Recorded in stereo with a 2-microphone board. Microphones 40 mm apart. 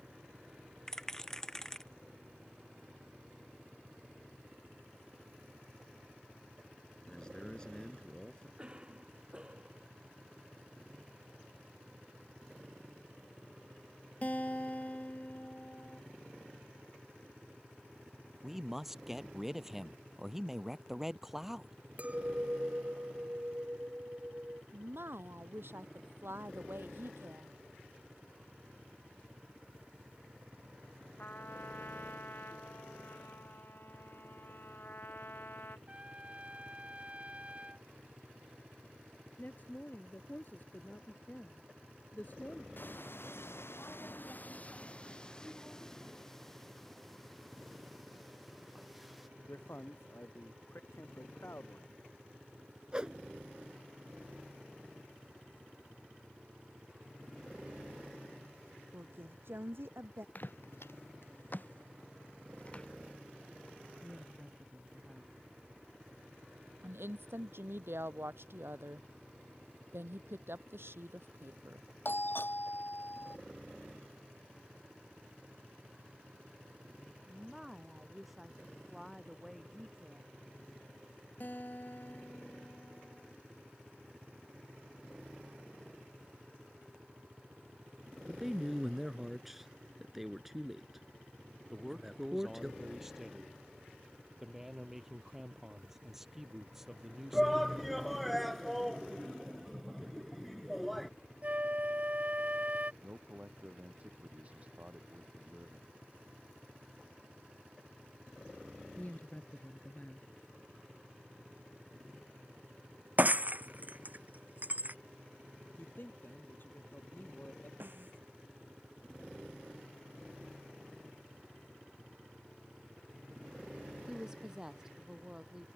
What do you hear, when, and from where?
0.9 s a rattle: 10° left (ahead or behind)
7.1 s a man speaking: 20° left (ahead or behind)
8.6 s a cough: 25° right (ahead or behind)
14.2 s a guitar: 40° left (ahead or behind)
18.4 s a man speaking: 10° right (ahead or behind)
22.0 s a clink: 40° right (ahead or behind)
24.7 s a woman speaking: 70° right (ahead or behind)
31.2 s a trumpet: 55° left (ahead or behind)
35.9 s a trumpet: 35° right (ahead or behind)
39.4 s a woman speaking: 50° left (ahead or behind)
42.8 s footsteps: 60° left (ahead or behind); by 49.3 s 5° right (ahead or behind)
49.5 s a man speaking: 75° left (ahead or behind)
52.9 s a whoosh: 25° right (ahead or behind)
58.9 s a woman speaking: 70° right (ahead or behind)
60.4 s footsteps: 45° left (ahead or behind); by 63.8 s 25° left (ahead or behind)
64.0 s a woman speaking: 10° right (ahead or behind)
66.8 s a woman speaking: 75° right (ahead or behind)
72.0 s a doorbell: 60° left (ahead or behind)
77.3 s a woman speaking: 5° right (ahead or behind)
81.4 s a guitar: 50° left (ahead or behind)
88.3 s a man speaking: 5° right (ahead or behind)
91.7 s a man speaking: 5° right (ahead or behind)
97.3 s a shout: centre (ahead or behind)
101.4 s a flute: 35° right (ahead or behind)
103.0 s a man speaking: 35° right (ahead or behind)
109.0 s a woman speaking: 45° left (ahead or behind)
113.2 s breaking glass: 40° right (ahead or behind)
115.8 s a man speaking: 55° left (ahead or behind)
117.8 s a snare drum: 55° right (ahead or behind)
124.1 s a woman speaking: 15° right (ahead or behind)